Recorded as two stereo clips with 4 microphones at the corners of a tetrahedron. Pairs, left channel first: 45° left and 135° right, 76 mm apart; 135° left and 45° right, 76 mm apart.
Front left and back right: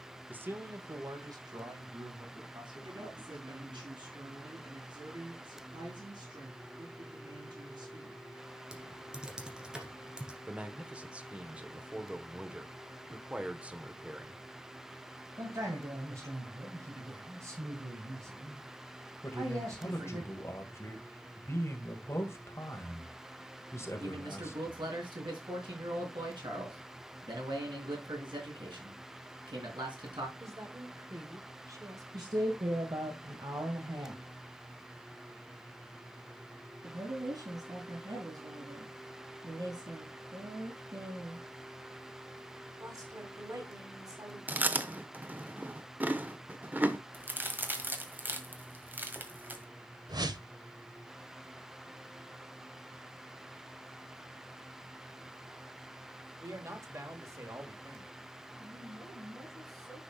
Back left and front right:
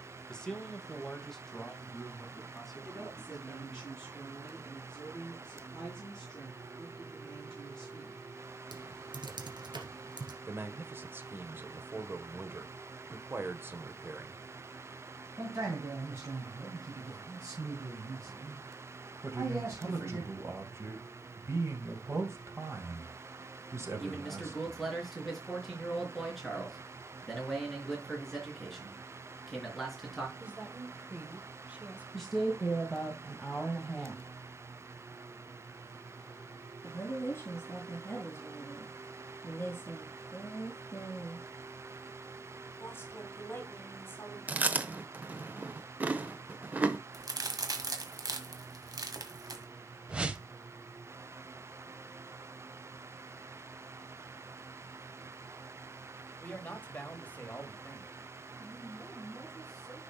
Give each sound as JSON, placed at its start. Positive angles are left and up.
{"t": 0.3, "sound": "a man speaking", "azimuth_deg": -165, "distance_m": 1.0}
{"t": 2.8, "sound": "a woman speaking", "azimuth_deg": -140, "distance_m": 6.0}
{"t": 8.7, "sound": "typing on a keyboard", "azimuth_deg": -55, "distance_m": 1.7}
{"t": 10.5, "sound": "a man speaking", "azimuth_deg": -70, "distance_m": 1.0}
{"t": 15.4, "sound": "a man speaking", "azimuth_deg": -100, "distance_m": 3.5}
{"t": 19.2, "sound": "a man speaking", "azimuth_deg": 0, "distance_m": 2.0}
{"t": 24.0, "sound": "a man speaking", "azimuth_deg": -135, "distance_m": 4.0}
{"t": 30.4, "sound": "a woman speaking", "azimuth_deg": -110, "distance_m": 1.7}
{"t": 32.1, "sound": "a woman speaking", "azimuth_deg": -135, "distance_m": 1.7}
{"t": 36.8, "sound": "a woman speaking", "azimuth_deg": -165, "distance_m": 6.0}
{"t": 42.8, "sound": "a woman speaking", "azimuth_deg": -170, "distance_m": 2.0}
{"t": 44.5, "sound": "chewing", "azimuth_deg": -90, "distance_m": 0.9}
{"t": 47.1, "sound": "a crack", "azimuth_deg": -70, "distance_m": 1.6}
{"t": 50.1, "sound": "a whoosh", "azimuth_deg": -120, "distance_m": 0.9}
{"t": 56.4, "sound": "a man speaking", "azimuth_deg": -165, "distance_m": 1.7}
{"t": 58.6, "sound": "a woman speaking", "azimuth_deg": -110, "distance_m": 4.0}